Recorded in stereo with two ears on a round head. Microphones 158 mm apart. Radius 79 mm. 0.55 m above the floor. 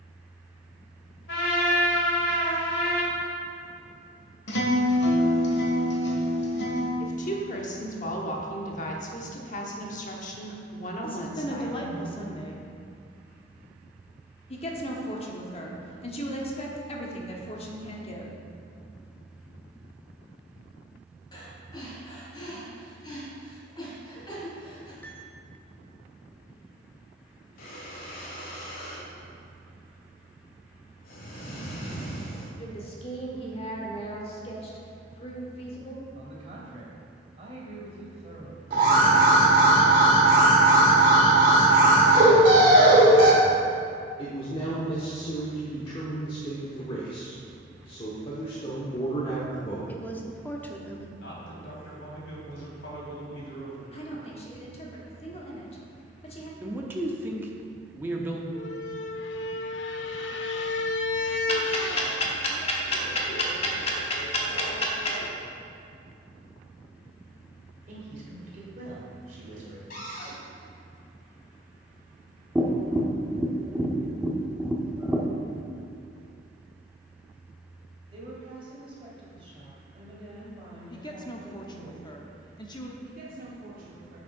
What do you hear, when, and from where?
1.3 s a trumpet: 70° left (ahead or behind), 2.5 m
4.5 s a guitar: 70° left (ahead or behind), 1.2 m
7.0 s a woman speaking: 45° left (ahead or behind), 1.1 m
11.0 s a woman speaking: 30° left (ahead or behind), 0.9 m
14.5 s a woman speaking: 35° left (ahead or behind), 1.1 m
21.3 s breathing: 25° left (ahead or behind), 2.5 m
25.0 s cutlery clinking: 10° left (ahead or behind), 1.1 m
27.6 s breathing: 55° left (ahead or behind), 1.6 m
32.6 s a woman speaking: 35° left (ahead or behind), 1.3 m
36.1 s a man speaking: 35° right (ahead or behind), 2.5 m
38.7 s an alarm: 50° right (ahead or behind), 2 m
44.2 s a man speaking: 30° left (ahead or behind), 1.0 m
49.9 s a woman speaking: 10° left (ahead or behind), 0.7 m
51.2 s a man speaking: 70° left (ahead or behind), 3 m
53.9 s a woman speaking: 35° left (ahead or behind), 1.3 m
56.6 s a man speaking: 10° right (ahead or behind), 0.7 m
58.5 s a squeak: 70° left (ahead or behind), 0.5 m
61.5 s ticking: 35° left (ahead or behind), 1.0 m
67.9 s a man speaking: 45° right (ahead or behind), 2.5 m
69.9 s a cupboard door: 55° left (ahead or behind), 2.5 m
72.5 s tapping: 5° right (ahead or behind), 0.8 m
78.1 s a woman speaking: 30° right (ahead or behind), 2.5 m
80.9 s a woman speaking: 25° left (ahead or behind), 0.7 m
83.0 s a woman speaking: 55° right (ahead or behind), 1.0 m